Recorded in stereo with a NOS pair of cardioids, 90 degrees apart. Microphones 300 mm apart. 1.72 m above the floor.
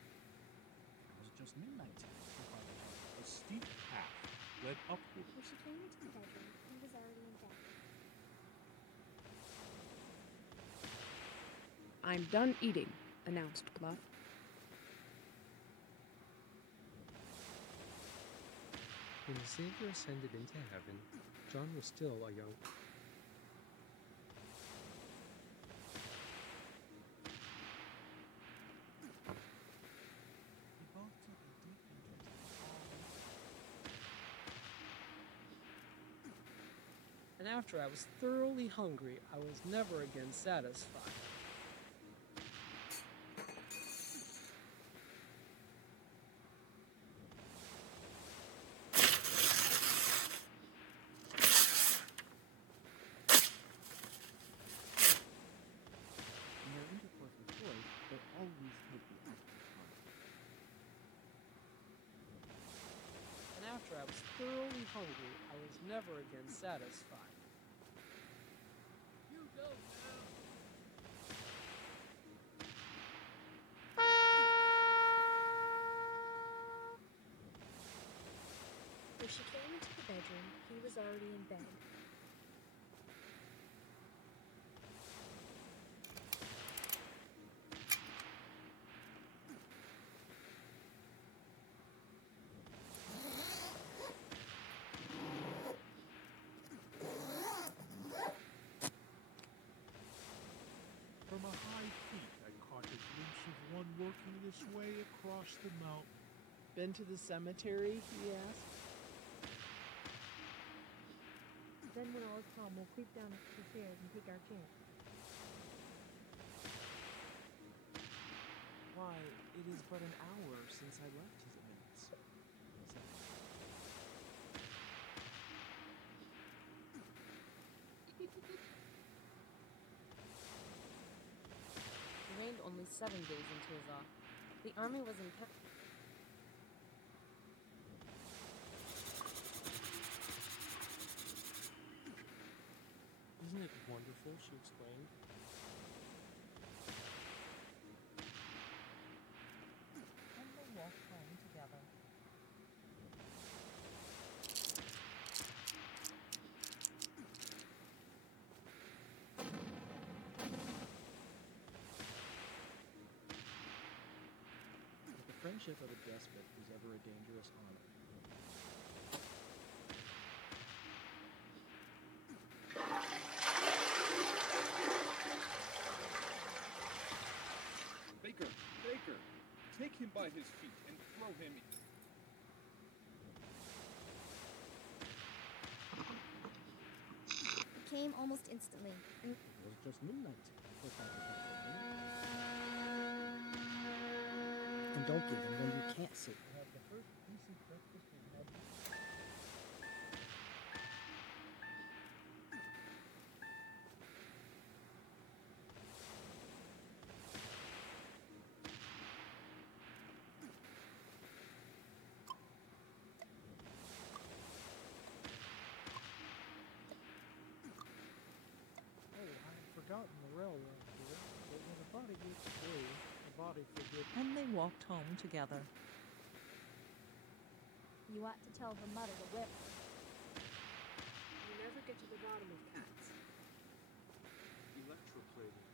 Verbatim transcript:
It was just midnight before the house. A steep path led upward. When she came into the bedroom, he was already in bed. I'm done eating, announced Bluff. When the Savior ascended into heaven, John was still a young... And after I was thoroughly hungry, I was never again satisfied. After I was thoroughly hungry, I was never again satisfied. You go now. When she came into the bedroom, he was already in bed. From a high peak, I caught a glimpse of one working this way across the mountain. Been to the cemetery? He asked. Then when all is calm, we'll creep down the stairs and take our chance. Why, it is but an hour since I left his eminence. Reigned only seven days in Tirzah. The army was in Pe- Isn't it wonderful, she exclaimed. And they walked home together. The friendship of a despot is ever a dangerous honor. Baker, Baker, take him by his feet and throw him in. It came almost instantly. It was just midnight. And don't give him when you can't see. Have the first decent breakfast we had. Oh, I had forgotten the railroad here, but when a body gets through, body forget. And they walked home together. You ought to tell her mother to whip her. You never get to the bottom of cats. Electroplated.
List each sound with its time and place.
1.0 s a man speaking: 70° right
3.2 s a man speaking: 35° right
5.3 s a woman speaking: 30° left
12.0 s a woman speaking: 30° left
19.3 s a man speaking: 40° left
22.6 s a clap: 65° right
29.3 s knocking: 60° right
30.8 s a woman speaking: 50° right
37.4 s a man speaking: 35° right
42.9 s a clunk: 35° left
48.9 s tearing paper: 45° right
56.6 s a man speaking: 50° right
63.6 s a man speaking: straight ahead
69.3 s a child speaking: 55° right
74.0 s a trumpet: 15° left
79.2 s a woman speaking: 40° left
86.0 s a camera shutter: 10° right
92.9 s a zipper: 10° left
98.8 s tape being pulled: 5° left
101.3 s a man speaking: 55° right
106.8 s a woman speaking: 25° right
112.0 s a woman speaking: 30° right
118.9 s a woman speaking: 60° right
122.1 s a pop: 45° left
128.1 s laughter: 55° right
132.3 s a woman speaking: 15° left
138.8 s cutlery clinking: 45° right
143.4 s a man speaking: 45° left
150.4 s a woman speaking: 10° left
154.4 s chewing: 55° right
159.4 s an explosion: 5° right
165.2 s a man speaking: 45° right
169.1 s a gunshot: 15° right
172.7 s a toilet flushing: 5° right
178.2 s a man speaking: 30° right
181.7 s keys jangling: 45° right
185.9 s a splash: 65° right
187.7 s a woman speaking: 35° left
189.4 s a man speaking: 45° left
191.0 s a violin: 15° left
194.9 s a man speaking: 45° left
196.5 s a man speaking: 35° right
198.8 s a chime: 35° left
212.3 s ticking: 60° right
219.2 s a man speaking: 70° left
224.2 s a woman speaking: 40° right
228.1 s a woman speaking: 10° left
231.4 s a woman speaking: 35° right
234.8 s a man speaking: 55° left